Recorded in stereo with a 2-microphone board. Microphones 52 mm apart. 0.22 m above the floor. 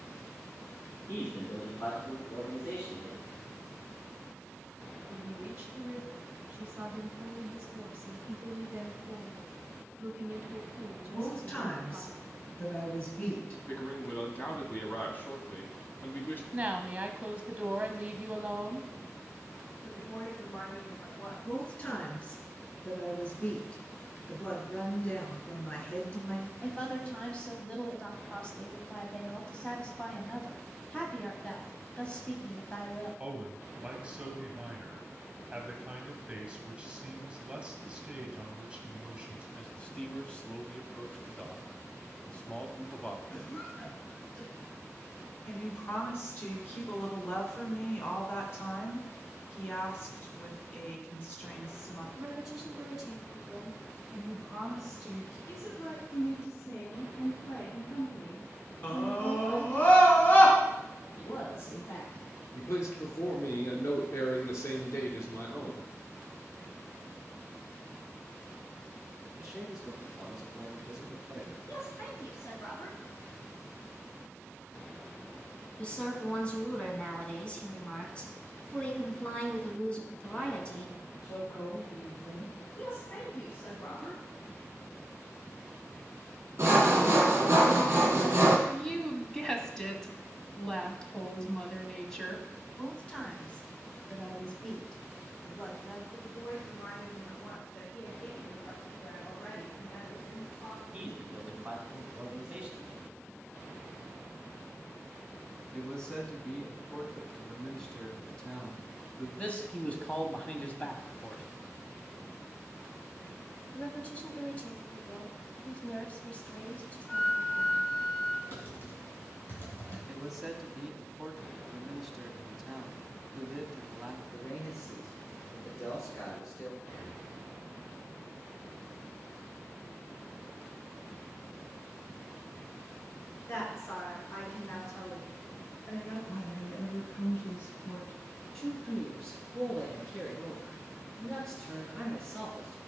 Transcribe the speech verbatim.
He is member of the fast food organization. In which trip she suddenly disclosed Italy therefore looking at her food just Both times that I was beat. The groom will undoubtedly arrive shortly, and we wish... Now, may I close the door and leave you alone? Before you could bargain about what? Both times that I was beat, the blood ran down from my head to my... If other times so little it doth cost thee to fly veil to satisfy another, happy art thou, thus speaking at thy will. Owen, like Sophie Minor, had the kind of face which seems less the stage on which the emotions... As the steamer slowly approached the dock, a small group of officers... Have you promised to keep a little love for me all that time? He asked with a constrained smile. Repetition irritates people. Have you promised to keep... Is it right for me to sing and play in company? Oh! He was, in fact. He placed before me a note bearing the same date as my own. The chaise looked upon as a form of physical pleasure. Yes, thank you, said Robert. To serve one's ruler nowadays, he remarked, fully complying with the rules of propriety. So cold, do you think? Yes, thank you, said Robert. You guessed it, laughed old Mother Nature. Both times that I was beat, the blood ran. Before you could bargain about what? That he had taken your partner there already, and that it was in his pocket. He's the member of the fast food organization, Tony. It was said to be a portrait of a minister of the town. With this he was called behind his back reporting. The repetition irritated the girl, whose nerves were strained just never before. It was said to be a portrait of a minister of the town, who lived in the lap. The rain had ceased, but the dull sky was still clear. That, sire, I can now tell you. I doubt whether I ever come to this court. Two canoes, full and carried over. Next turn, I myself was to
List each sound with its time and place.
1.1 s a man speaking: 65° left (ahead or behind), 4 m; by 3.4 s 55° left (ahead or behind), 3.5 m
5.1 s a woman speaking: 30° right (ahead or behind), 2.0 m
11.1 s a woman speaking: 35° left (ahead or behind), 3 m
13.7 s a man speaking: 40° left (ahead or behind), 1.3 m
16.5 s a woman speaking: 30° right (ahead or behind), 1.0 m
19.8 s a woman speaking: 35° left (ahead or behind), 1.7 m
21.4 s a woman speaking: 30° left (ahead or behind), 3 m
26.6 s a woman speaking: 20° left (ahead or behind), 1.4 m
33.2 s a man speaking: 20° right (ahead or behind), 1.4 m
39.5 s a man speaking: 20° left (ahead or behind), 1.2 m
43.3 s a cough: 30° left (ahead or behind), 2.5 m
45.5 s a woman speaking: 40° left (ahead or behind), 2.5 m
52.1 s a woman speaking: 5° right (ahead or behind), 2 m
54.1 s a woman speaking: centre (ahead or behind), 2 m
55.5 s a woman speaking: 55° left (ahead or behind), 3 m
58.8 s a scream: 35° left (ahead or behind), 2.5 m
61.1 s a woman speaking: 55° left (ahead or behind), 1.8 m
62.5 s a man speaking: 55° left (ahead or behind), 2.5 m
69.4 s a man speaking: 15° right (ahead or behind), 3.5 m
71.7 s a woman speaking: 65° left (ahead or behind), 3 m
75.8 s a woman speaking: 25° left (ahead or behind), 2 m
81.2 s a man speaking: 70° left (ahead or behind), 5 m
82.7 s a woman speaking: 40° left (ahead or behind), 4.5 m
86.6 s sawing: 50° right (ahead or behind), 2.5 m
88.7 s a woman speaking: 15° left (ahead or behind), 1.3 m
92.8 s a woman speaking: 20° left (ahead or behind), 1.4 m
96.1 s a woman speaking: 55° left (ahead or behind), 4 m
100.9 s a man speaking: 15° right (ahead or behind), 1.8 m
105.7 s a man speaking: 15° left (ahead or behind), 2 m
109.4 s a man speaking: 25° left (ahead or behind), 1.3 m
113.7 s a woman speaking: 25° left (ahead or behind), 1.3 m
117.1 s a flute: 25° left (ahead or behind), 1.4 m
118.5 s typing on a keyboard: 40° left (ahead or behind), 2 m
120.1 s a man speaking: 5° right (ahead or behind), 1.2 m
124.3 s a man speaking: 55° left (ahead or behind), 4 m
126.8 s breathing: 50° left (ahead or behind), 4 m
133.5 s a woman speaking: 55° left (ahead or behind), 3.5 m
136.3 s a woman speaking: 55° left (ahead or behind), 2 m
138.5 s a man speaking: 5° left (ahead or behind), 3.5 m